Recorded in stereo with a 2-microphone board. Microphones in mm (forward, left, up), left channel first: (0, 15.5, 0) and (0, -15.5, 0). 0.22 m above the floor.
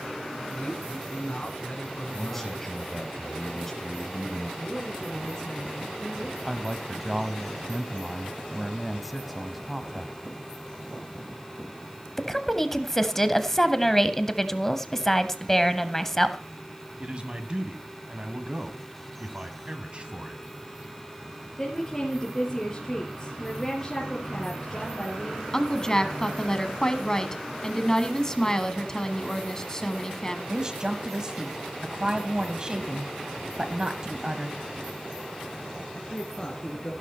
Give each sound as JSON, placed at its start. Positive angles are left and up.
{"t": 0.4, "sound": "a man speaking", "side_deg": 40, "distance_m": 2.5}
{"t": 2.1, "sound": "a man speaking", "side_deg": 15, "distance_m": 4.0}
{"t": 4.6, "sound": "a woman speaking", "side_deg": 10, "distance_m": 5.5}
{"t": 6.4, "sound": "a man speaking", "side_deg": 0, "distance_m": 1.1}
{"t": 12.2, "sound": "a woman speaking", "side_deg": 10, "distance_m": 1.0}
{"t": 17.0, "sound": "a man speaking", "side_deg": -35, "distance_m": 1.9}
{"t": 21.6, "sound": "a woman speaking", "side_deg": 10, "distance_m": 4.5}
{"t": 25.5, "sound": "a woman speaking", "side_deg": 25, "distance_m": 1.7}
{"t": 30.5, "sound": "a woman speaking", "side_deg": -25, "distance_m": 1.1}
{"t": 36.0, "sound": "a man speaking", "side_deg": 35, "distance_m": 2.5}